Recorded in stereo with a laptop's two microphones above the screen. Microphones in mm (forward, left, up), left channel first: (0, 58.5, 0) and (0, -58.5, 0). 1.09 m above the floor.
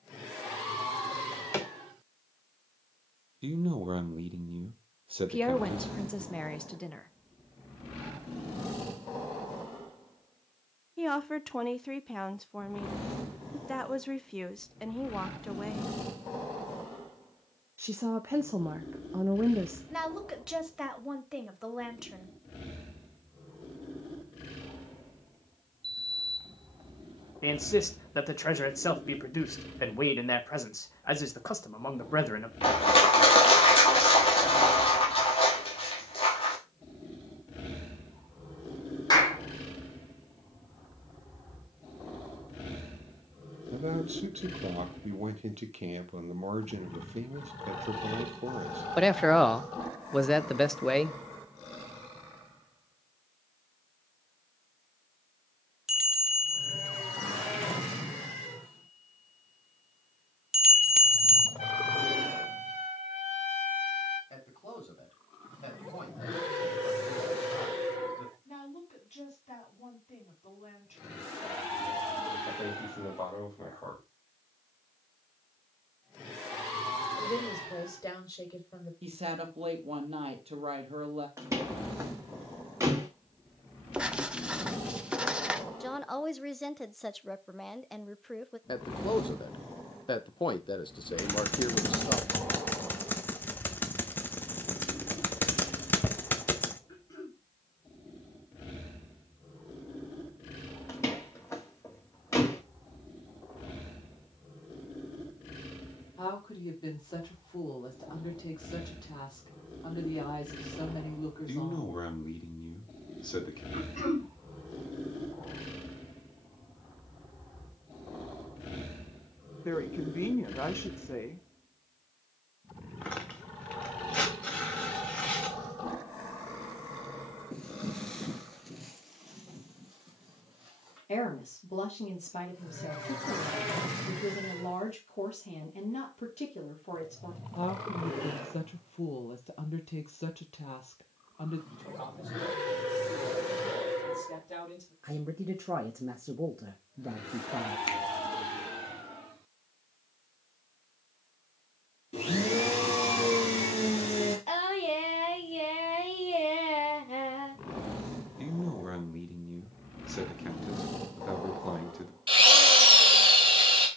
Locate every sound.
1.1 s a drawer: 20° left (ahead or behind), 1.8 m
3.4 s a man speaking: 50° right (ahead or behind), 0.6 m
5.3 s a woman speaking: 10° left (ahead or behind), 0.5 m
11.0 s a woman speaking: 5° left (ahead or behind), 0.6 m
17.8 s a woman speaking: 20° right (ahead or behind), 0.5 m
19.9 s a woman speaking: 5° right (ahead or behind), 2 m
25.8 s a sliding door: 40° right (ahead or behind), 0.7 m
27.4 s a man speaking: 30° left (ahead or behind), 0.7 m
32.6 s crushing: 55° left (ahead or behind), 1.5 m
39.1 s a clap: 40° left (ahead or behind), 2.5 m
43.7 s a man speaking: 70° right (ahead or behind), 1.1 m
49.0 s a man speaking: 5° left (ahead or behind), 0.6 m
55.9 s a bell: 5° right (ahead or behind), 0.9 m
61.6 s a trumpet: 75° left (ahead or behind), 2 m
64.3 s a man speaking: 75° left (ahead or behind), 3.5 m
68.5 s a woman speaking: 80° left, 4 m
72.5 s a man speaking: 35° left (ahead or behind), 2.5 m
77.2 s a woman speaking: 35° left (ahead or behind), 3.5 m
79.0 s a woman speaking: 60° right (ahead or behind), 1.5 m
81.4 s a door slam: 25° right (ahead or behind), 1.2 m
83.9 s writing: 10° right (ahead or behind), 0.7 m
85.8 s a woman speaking: centre (ahead or behind), 0.7 m
88.7 s a man speaking: 45° left (ahead or behind), 0.7 m
91.2 s typing on a keyboard: 15° left (ahead or behind), 0.8 m
96.9 s throat clearing: 30° left (ahead or behind), 1.8 m
100.9 s a door slam: 25° left (ahead or behind), 2 m
106.2 s a woman speaking: 40° left (ahead or behind), 2.5 m
111.5 s a man speaking: 40° left (ahead or behind), 3 m
113.7 s throat clearing: 85° left, 4 m
119.7 s a woman speaking: 20° left (ahead or behind), 1.0 m
123.0 s tearing paper: 10° left (ahead or behind), 1.9 m
127.5 s footsteps: 5° left (ahead or behind), 1.2 m; by 131.0 s 5° right (ahead or behind), 3 m
131.1 s a woman speaking: 80° left, 3.5 m
137.6 s a woman speaking: 65° left (ahead or behind), 0.8 m
141.7 s a man speaking: 85° left, 4 m
145.0 s a man speaking: 20° right (ahead or behind), 1.2 m
147.9 s a finger snap: 45° left (ahead or behind), 0.9 m
152.1 s a blender: 60° left (ahead or behind), 3 m
154.5 s singing: 70° left (ahead or behind), 1.5 m
158.4 s a man speaking: centre (ahead or behind), 1.1 m
162.3 s a drill: 45° right (ahead or behind), 1.9 m